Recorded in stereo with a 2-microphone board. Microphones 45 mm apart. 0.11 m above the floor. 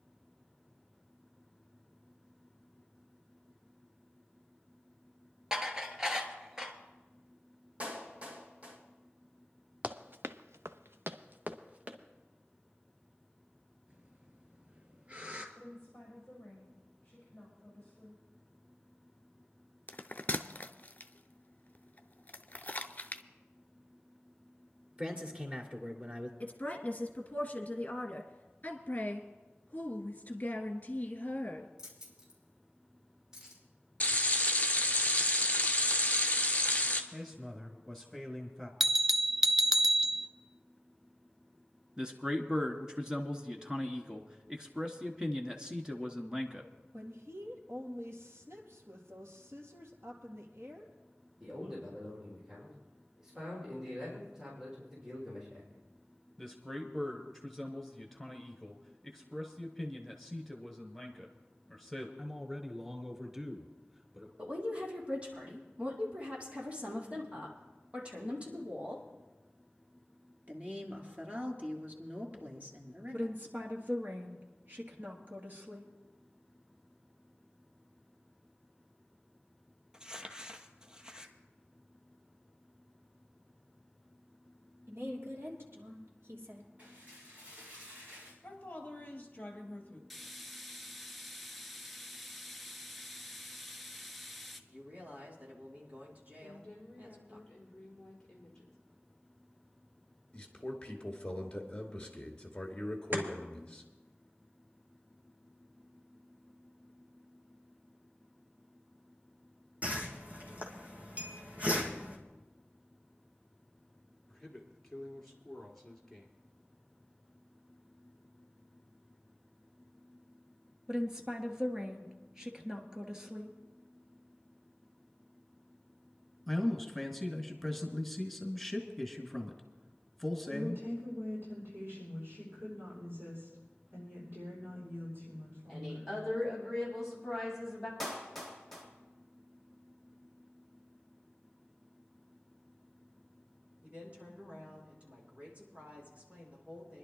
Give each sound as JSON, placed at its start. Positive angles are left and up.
{"t": 5.5, "sound": "dishes clattering", "side_deg": -15, "distance_m": 1.4}
{"t": 7.8, "sound": "a clap", "side_deg": -30, "distance_m": 3.5}
{"t": 9.8, "sound": "running footsteps", "side_deg": -35, "distance_m": 0.9}
{"t": 13.9, "sound": "breathing", "side_deg": -30, "distance_m": 1.7}
{"t": 15.6, "sound": "a woman speaking", "side_deg": 25, "distance_m": 7.0}
{"t": 19.9, "sound": "a bell", "side_deg": 40, "distance_m": 0.5}
{"t": 25.0, "sound": "a man speaking", "side_deg": -25, "distance_m": 2.0}
{"t": 26.4, "sound": "a woman speaking", "side_deg": 35, "distance_m": 1.5}
{"t": 28.6, "sound": "a woman speaking", "side_deg": 40, "distance_m": 1.8}
{"t": 31.8, "sound": "keys jangling", "side_deg": -15, "distance_m": 4.0}
{"t": 34.0, "sound": "frying", "side_deg": 35, "distance_m": 1.0}
{"t": 37.1, "sound": "a man speaking", "side_deg": -5, "distance_m": 1.6}
{"t": 38.8, "sound": "a bell", "side_deg": -10, "distance_m": 0.6}
{"t": 42.0, "sound": "a man speaking", "side_deg": -20, "distance_m": 1.1}
{"t": 46.9, "sound": "a woman speaking", "side_deg": -65, "distance_m": 2.5}
{"t": 51.4, "sound": "a man speaking", "side_deg": -10, "distance_m": 4.5}
{"t": 56.4, "sound": "a man speaking", "side_deg": -5, "distance_m": 1.2}
{"t": 62.2, "sound": "a man speaking", "side_deg": -10, "distance_m": 2.0}
{"t": 64.4, "sound": "a woman speaking", "side_deg": -30, "distance_m": 3.5}
{"t": 70.5, "sound": "a woman speaking", "side_deg": -40, "distance_m": 1.9}
{"t": 73.1, "sound": "a woman speaking", "side_deg": -45, "distance_m": 2.0}
{"t": 79.9, "sound": "crumpling", "side_deg": -20, "distance_m": 0.9}
{"t": 84.9, "sound": "a woman speaking", "side_deg": -65, "distance_m": 3.0}
{"t": 86.8, "sound": "dishes clattering", "side_deg": -35, "distance_m": 6.0}
{"t": 88.4, "sound": "a woman speaking", "side_deg": 35, "distance_m": 2.5}
{"t": 90.1, "sound": "frying", "side_deg": 0, "distance_m": 0.8}
{"t": 94.7, "sound": "a man speaking", "side_deg": -40, "distance_m": 3.5}
{"t": 96.4, "sound": "a woman speaking", "side_deg": 10, "distance_m": 5.5}
{"t": 100.3, "sound": "a man speaking", "side_deg": 20, "distance_m": 1.9}
{"t": 103.1, "sound": "chopping", "side_deg": -45, "distance_m": 2.0}
{"t": 109.8, "sound": "a whoosh", "side_deg": -35, "distance_m": 2.5}
{"t": 111.2, "sound": "a clink", "side_deg": -35, "distance_m": 1.1}
{"t": 114.3, "sound": "a man speaking", "side_deg": 5, "distance_m": 2.5}
{"t": 120.9, "sound": "a woman speaking", "side_deg": -15, "distance_m": 1.6}
{"t": 126.5, "sound": "a man speaking", "side_deg": 5, "distance_m": 1.4}
{"t": 130.5, "sound": "a woman speaking", "side_deg": -60, "distance_m": 7.5}
{"t": 135.7, "sound": "a woman speaking", "side_deg": 0, "distance_m": 7.0}
{"t": 138.0, "sound": "a clap", "side_deg": 5, "distance_m": 3.5}
{"t": 143.8, "sound": "a woman speaking", "side_deg": -30, "distance_m": 5.0}